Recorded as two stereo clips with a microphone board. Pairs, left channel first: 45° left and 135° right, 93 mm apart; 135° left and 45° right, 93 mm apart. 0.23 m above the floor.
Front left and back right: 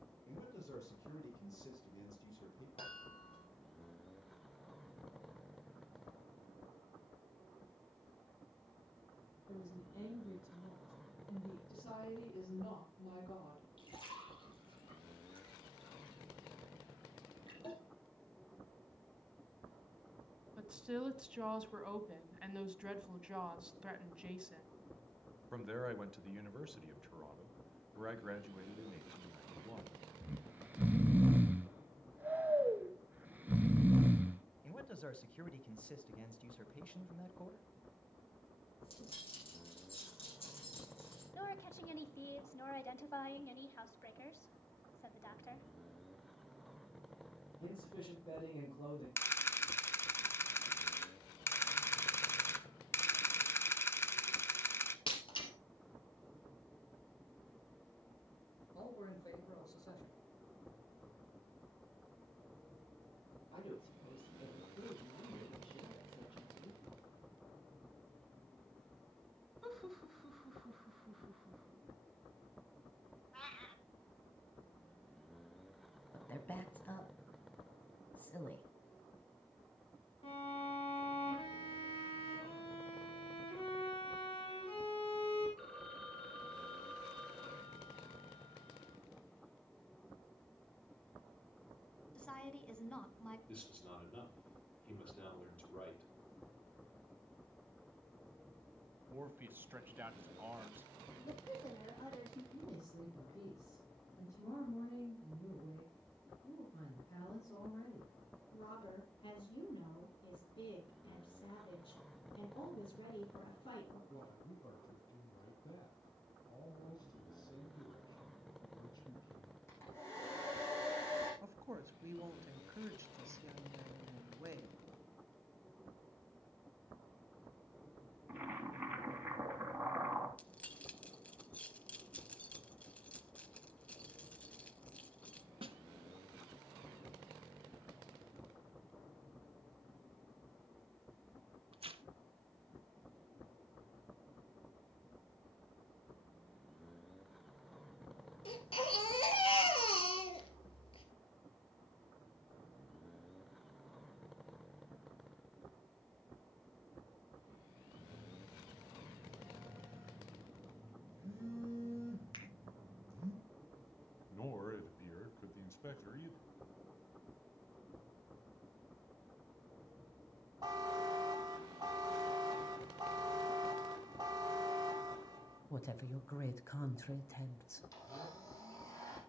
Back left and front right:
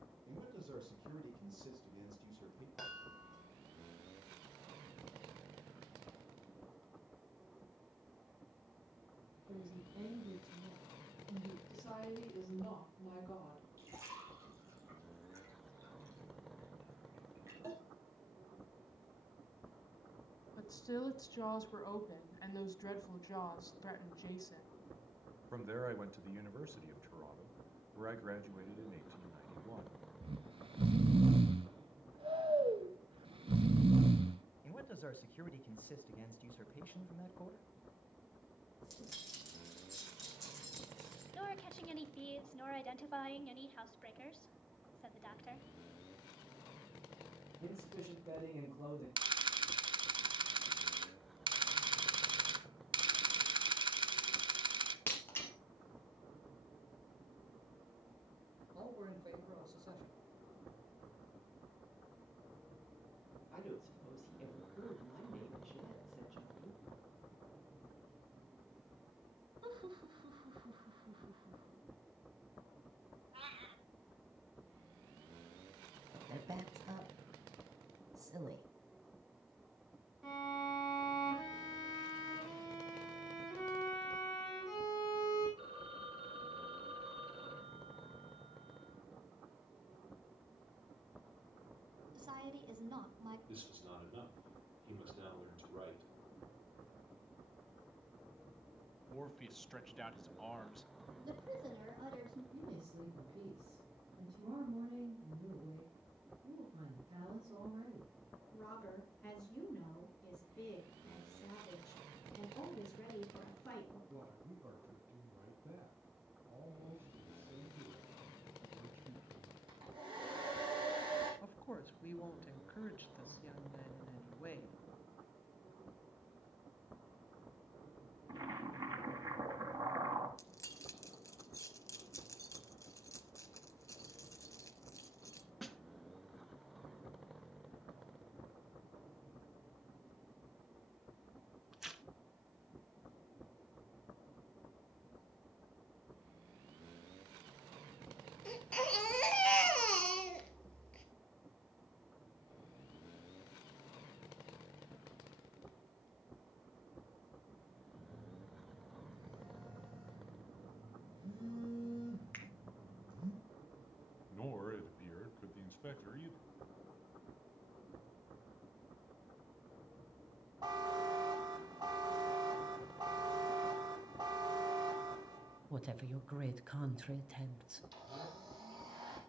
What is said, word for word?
And what does our security consist against usurped people? There is an end date to life. Indeed, society is not my God. But still its jaws were open, and those dreadful jaws threatened Jason. From there I went to the University of Toronto, where I graduated in eighteen ninety-one. And what does our security consist against usurpation from that quarter? Nor catching any thieves, nor identifying any housebreakers, said the doctor. Insufficient bedding and clothing. All were in favor of secession. I don't suppose he ever heard my name in jail, said Johnny. Put their backs up. Silly. Society is not my... This was not enough. He must now learn to write. Orpheus stretched out his arms. The prisoner utters... You may sleep in peace. And tomorrow morning, when you awake, you will find the palace all ready. Robber, as you know, is big and savage, and always ready for a fight. Why, we are drifting right back, almost in the same direction from which we came. Of course, we won't encourage this young man in any way. Nor, it appeared, could the inspector either. Whatever your great country attempts,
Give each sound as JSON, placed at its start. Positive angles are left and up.
{"t": 0.3, "sound": "a man speaking", "azimuth_deg": -15, "distance_m": 7.0}
{"t": 2.8, "sound": "a chime", "azimuth_deg": 45, "distance_m": 4.5}
{"t": 9.5, "sound": "a woman speaking", "azimuth_deg": -10, "distance_m": 8.0}
{"t": 11.7, "sound": "a woman speaking", "azimuth_deg": 45, "distance_m": 5.0}
{"t": 13.8, "sound": "a splash", "azimuth_deg": 15, "distance_m": 6.0}
{"t": 20.6, "sound": "a woman speaking", "azimuth_deg": 150, "distance_m": 1.3}
{"t": 25.5, "sound": "a man speaking", "azimuth_deg": -55, "distance_m": 1.2}
{"t": 30.2, "sound": "snoring", "azimuth_deg": -65, "distance_m": 0.6}
{"t": 34.6, "sound": "a man speaking", "azimuth_deg": 100, "distance_m": 0.9}
{"t": 38.8, "sound": "keys jangling", "azimuth_deg": 45, "distance_m": 8.0}
{"t": 41.4, "sound": "a woman speaking", "azimuth_deg": 65, "distance_m": 1.1}
{"t": 47.6, "sound": "a man speaking", "azimuth_deg": 10, "distance_m": 7.5}
{"t": 49.2, "sound": "a camera shutter", "azimuth_deg": -20, "distance_m": 0.6}
{"t": 55.1, "sound": "breaking glass", "azimuth_deg": 70, "distance_m": 3.0}
{"t": 58.8, "sound": "a man speaking", "azimuth_deg": 0, "distance_m": 3.5}
{"t": 63.5, "sound": "a woman speaking", "azimuth_deg": 45, "distance_m": 5.5}
{"t": 69.6, "sound": "laughter", "azimuth_deg": -45, "distance_m": 2.5}
{"t": 73.3, "sound": "a cat meowing", "azimuth_deg": -35, "distance_m": 1.2}
{"t": 76.1, "sound": "a woman speaking", "azimuth_deg": -20, "distance_m": 1.3}
{"t": 80.2, "sound": "a violin", "azimuth_deg": 40, "distance_m": 5.5}
{"t": 85.6, "sound": "a phone ringing", "azimuth_deg": -40, "distance_m": 2.5}
{"t": 92.2, "sound": "a woman speaking", "azimuth_deg": -30, "distance_m": 1.7}
{"t": 93.5, "sound": "a man speaking", "azimuth_deg": -30, "distance_m": 6.5}
{"t": 99.1, "sound": "a man speaking", "azimuth_deg": -145, "distance_m": 0.9}
{"t": 101.2, "sound": "a woman speaking", "azimuth_deg": -5, "distance_m": 9.0}
{"t": 102.5, "sound": "a woman speaking", "azimuth_deg": -10, "distance_m": 4.0}
{"t": 108.5, "sound": "a woman speaking", "azimuth_deg": 55, "distance_m": 5.0}
{"t": 114.1, "sound": "a man speaking", "azimuth_deg": 15, "distance_m": 2.0}
{"t": 119.7, "sound": "a hair dryer", "azimuth_deg": -15, "distance_m": 7.0}
{"t": 121.4, "sound": "a woman speaking", "azimuth_deg": -170, "distance_m": 1.1}
{"t": 128.3, "sound": "boiling", "azimuth_deg": -65, "distance_m": 2.5}
{"t": 130.4, "sound": "keys jangling", "azimuth_deg": 110, "distance_m": 0.8}
{"t": 135.6, "sound": "a snare drum", "azimuth_deg": -135, "distance_m": 0.8}
{"t": 141.7, "sound": "tearing paper", "azimuth_deg": -130, "distance_m": 0.7}
{"t": 148.4, "sound": "a baby crying", "azimuth_deg": 60, "distance_m": 1.8}
{"t": 158.0, "sound": "a phone buzzing", "azimuth_deg": -75, "distance_m": 4.0}
{"t": 162.3, "sound": "a finger snap", "azimuth_deg": 65, "distance_m": 2.5}
{"t": 164.3, "sound": "a man speaking", "azimuth_deg": 80, "distance_m": 1.1}
{"t": 170.6, "sound": "a buzzer", "azimuth_deg": -85, "distance_m": 2.5}
{"t": 175.7, "sound": "a woman speaking", "azimuth_deg": 25, "distance_m": 1.0}
{"t": 177.9, "sound": "a blender", "azimuth_deg": -10, "distance_m": 4.0}